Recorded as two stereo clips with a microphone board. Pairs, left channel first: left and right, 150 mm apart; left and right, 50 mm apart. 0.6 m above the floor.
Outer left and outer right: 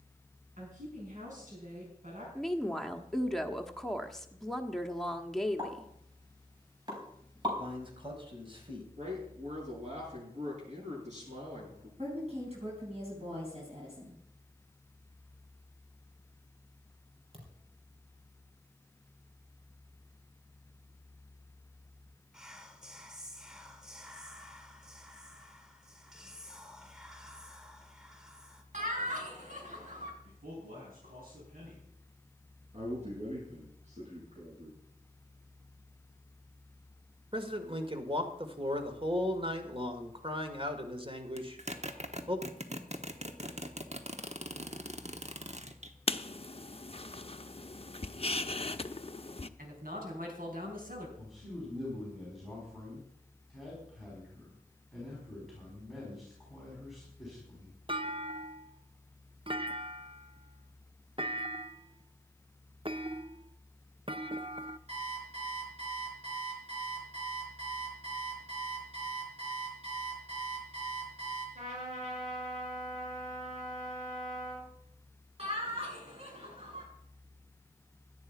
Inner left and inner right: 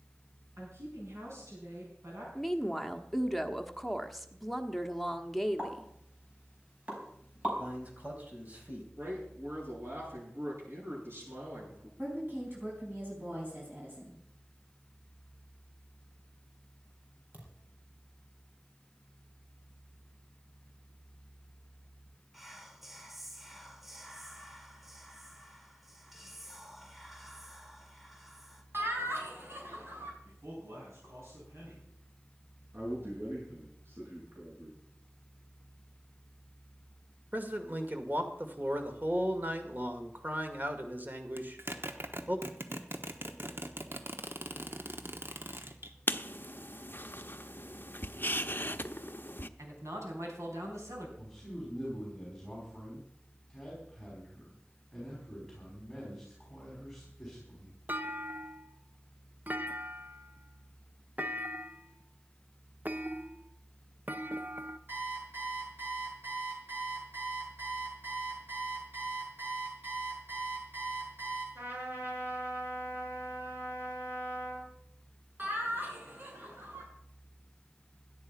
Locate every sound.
0.6 s a woman speaking: 60° right (ahead or behind), 5.5 m
2.4 s a woman speaking: 5° left (ahead or behind), 1.2 m
5.6 s a pop: 30° right (ahead or behind), 5 m
7.6 s a man speaking: 35° right (ahead or behind), 4 m
9.0 s a man speaking: 50° right (ahead or behind), 8 m
12.0 s a woman speaking: 45° right (ahead or behind), 4.5 m
17.3 s a thud: 45° right (ahead or behind), 4.5 m
22.3 s whispering: 5° right (ahead or behind), 2 m
28.7 s laughter: 55° right (ahead or behind), 5.5 m
30.2 s a man speaking: 70° right (ahead or behind), 5 m
32.7 s a man speaking: 50° right (ahead or behind), 7 m
37.3 s a man speaking: 35° right (ahead or behind), 2.0 m
41.4 s a zipper: 50° right (ahead or behind), 1.1 m
46.1 s writing: 40° left (ahead or behind), 0.6 m
49.6 s a man speaking: 75° right (ahead or behind), 4.5 m
51.2 s a man speaking: centre (ahead or behind), 5 m
57.9 s a clunk: 35° right (ahead or behind), 0.6 m
64.9 s an alarm clock: 45° right (ahead or behind), 6 m
71.5 s a trumpet: 50° right (ahead or behind), 6 m
75.4 s laughter: 45° right (ahead or behind), 9 m